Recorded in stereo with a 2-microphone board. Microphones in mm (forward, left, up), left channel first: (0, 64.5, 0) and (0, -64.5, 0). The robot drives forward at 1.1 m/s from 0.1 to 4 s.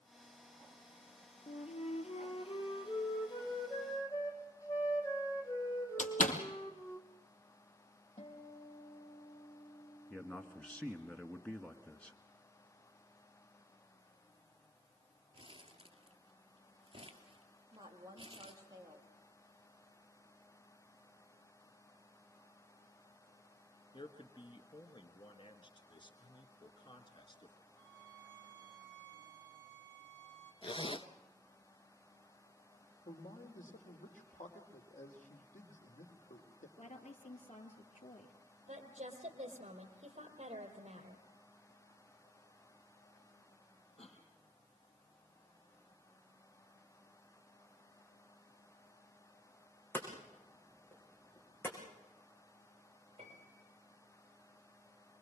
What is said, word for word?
He had not foreseen that it would be like this. Not one charge failed. There could be only one end to this unequal contest of her mind is such a rich pocketbook as she digs in her. Why don't we sing songs with joy? But just at this moment, he thought better of the matter.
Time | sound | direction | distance
1.5 | a flute | 60° left (ahead or behind) | 1.3 m
6.0 | a door slam | 70° left (ahead or behind) | 2.5 m
8.2 | a guitar | 60° left (ahead or behind) | 3 m
10.1 | a man speaking | 10° left (ahead or behind) | 1.5 m
15.3 | crumpling | 40° right (ahead or behind) | 2.5 m
17.7 | a woman speaking | 30° right (ahead or behind) | 4.5 m
23.9 | a man speaking | 40° left (ahead or behind) | 1.6 m
27.8 | a violin | 60° left (ahead or behind) | 5 m
30.6 | a zipper | 45° left (ahead or behind) | 1.0 m
33.0 | a man speaking | 75° left (ahead or behind) | 4 m
36.8 | a woman speaking | 60° left (ahead or behind) | 3 m
38.7 | a woman speaking | 55° right (ahead or behind) | 3.5 m
44.0 | a cough | 55° left (ahead or behind) | 5 m
49.9 | hammering | 15° left (ahead or behind) | 5.5 m
53.2 | a piano | 55° right (ahead or behind) | 4.5 m